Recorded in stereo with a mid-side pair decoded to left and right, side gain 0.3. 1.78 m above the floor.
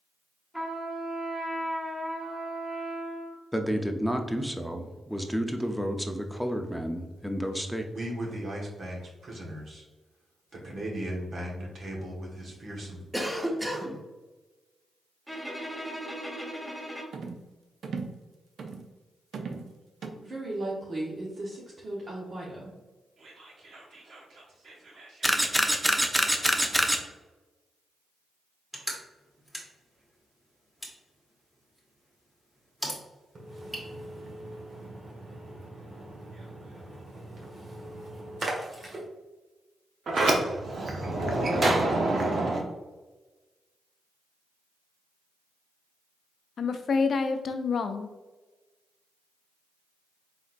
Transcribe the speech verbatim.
That they did not do so was due to the votes of the colored men in those states. We were the Ice Bank's prisoners. The Canadian banged a table with his fearsome... Very likely it's the six-toed albino. I'm afraid I have done wrong.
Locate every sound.
0.5 s a trumpet: straight ahead, 1.5 m
3.5 s a man speaking: 5° left, 0.7 m
7.9 s a man speaking: 55° right, 1.4 m
13.1 s a cough: 10° right, 1.0 m
15.3 s a violin: 15° right, 1.5 m
17.1 s a rattle: 65° right, 0.6 m
20.2 s a woman speaking: 50° right, 1.2 m
23.2 s whispering: 70° right, 1.4 m
25.2 s a camera shutter: 10° right, 0.7 m
28.7 s crushing: 10° right, 1.8 m
33.4 s a splash: 45° right, 1.4 m
40.1 s a sliding door: 60° right, 0.9 m
41.6 s a clap: 55° right, 1.0 m
46.6 s a woman speaking: 65° left, 0.5 m